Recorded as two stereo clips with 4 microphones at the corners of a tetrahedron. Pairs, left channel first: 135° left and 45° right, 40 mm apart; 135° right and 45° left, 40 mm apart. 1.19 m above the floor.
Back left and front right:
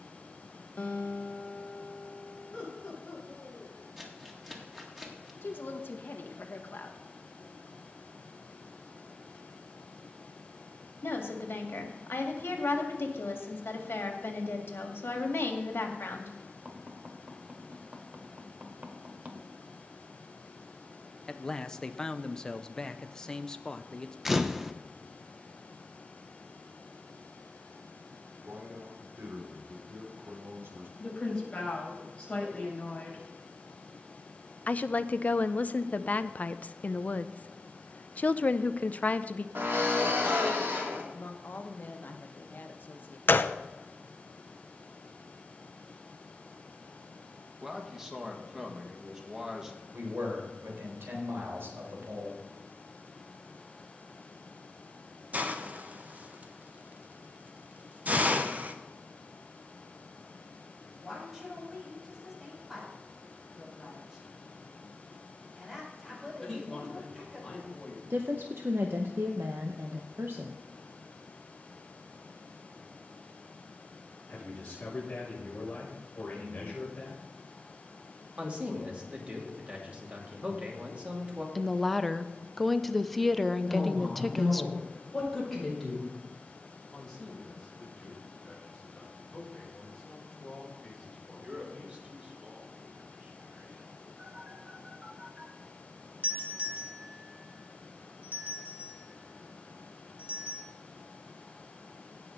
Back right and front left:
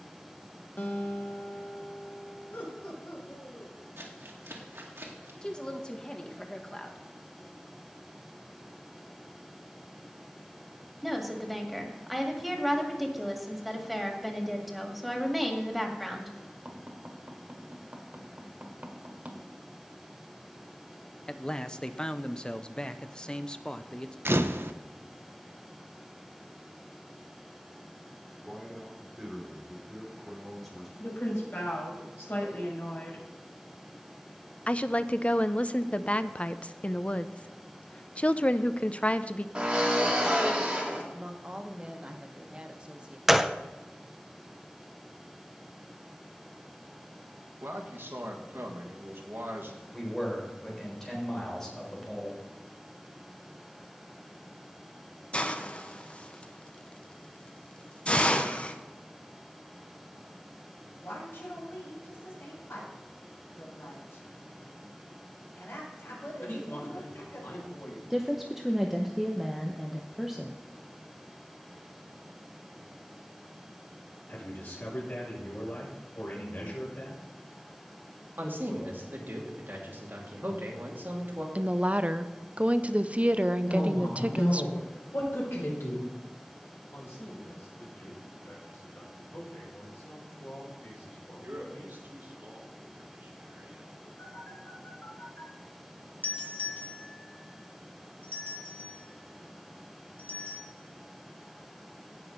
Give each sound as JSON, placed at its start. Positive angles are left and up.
{"t": 0.8, "sound": "a guitar", "azimuth_deg": -175, "distance_m": 1.0}
{"t": 2.5, "sound": "laughter", "azimuth_deg": -175, "distance_m": 5.5}
{"t": 4.0, "sound": "crumpling", "azimuth_deg": 35, "distance_m": 2.0}
{"t": 5.4, "sound": "a woman speaking", "azimuth_deg": 155, "distance_m": 1.5}
{"t": 11.0, "sound": "a woman speaking", "azimuth_deg": 135, "distance_m": 1.9}
{"t": 16.6, "sound": "tapping", "azimuth_deg": 0, "distance_m": 1.5}
{"t": 21.3, "sound": "a man speaking", "azimuth_deg": -175, "distance_m": 0.5}
{"t": 24.2, "sound": "a camera shutter", "azimuth_deg": 40, "distance_m": 0.6}
{"t": 28.4, "sound": "a man speaking", "azimuth_deg": -45, "distance_m": 3.0}
{"t": 31.0, "sound": "a woman speaking", "azimuth_deg": -160, "distance_m": 6.0}
{"t": 34.7, "sound": "a woman speaking", "azimuth_deg": 175, "distance_m": 0.5}
{"t": 39.5, "sound": "a drill", "azimuth_deg": -20, "distance_m": 2.5}
{"t": 41.1, "sound": "a woman speaking", "azimuth_deg": 105, "distance_m": 1.2}
{"t": 43.3, "sound": "a gunshot", "azimuth_deg": 125, "distance_m": 0.5}
{"t": 47.6, "sound": "a man speaking", "azimuth_deg": 30, "distance_m": 1.7}
{"t": 49.9, "sound": "a man speaking", "azimuth_deg": -60, "distance_m": 4.0}
{"t": 55.3, "sound": "a hiss", "azimuth_deg": -80, "distance_m": 0.8}
{"t": 61.0, "sound": "a woman speaking", "azimuth_deg": -130, "distance_m": 4.0}
{"t": 66.4, "sound": "a man speaking", "azimuth_deg": -140, "distance_m": 6.0}
{"t": 68.1, "sound": "a woman speaking", "azimuth_deg": -40, "distance_m": 0.7}
{"t": 74.3, "sound": "a man speaking", "azimuth_deg": -170, "distance_m": 6.0}
{"t": 78.4, "sound": "a man speaking", "azimuth_deg": 10, "distance_m": 2.5}
{"t": 81.5, "sound": "a woman speaking", "azimuth_deg": 50, "distance_m": 0.5}
{"t": 83.6, "sound": "a woman speaking", "azimuth_deg": -140, "distance_m": 5.5}
{"t": 86.9, "sound": "a man speaking", "azimuth_deg": -155, "distance_m": 5.0}
{"t": 91.4, "sound": "a man speaking", "azimuth_deg": 5, "distance_m": 3.0}
{"t": 94.2, "sound": "a phone buzzing", "azimuth_deg": -105, "distance_m": 4.0}
{"t": 96.2, "sound": "a doorbell", "azimuth_deg": -85, "distance_m": 2.0}